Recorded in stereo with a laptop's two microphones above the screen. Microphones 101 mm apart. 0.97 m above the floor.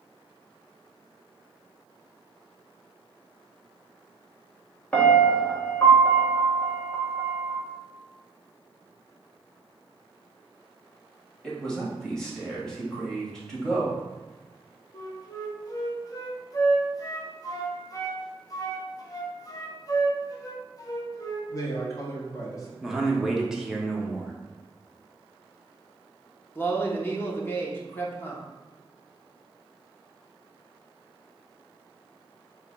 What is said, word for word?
It was up these stairs he craved to go. They are colored by this. Muhammad waited to hear no more. Slowly the needle of the gauge crept up.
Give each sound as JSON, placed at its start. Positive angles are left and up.
{"t": 4.9, "sound": "a piano", "side_deg": 15, "distance_m": 0.8}
{"t": 11.4, "sound": "a man speaking", "side_deg": 5, "distance_m": 1.7}
{"t": 14.9, "sound": "a flute", "side_deg": 35, "distance_m": 0.6}
{"t": 21.5, "sound": "a woman speaking", "side_deg": 35, "distance_m": 1.3}
{"t": 22.8, "sound": "a man speaking", "side_deg": -5, "distance_m": 0.6}
{"t": 26.6, "sound": "a man speaking", "side_deg": 20, "distance_m": 1.0}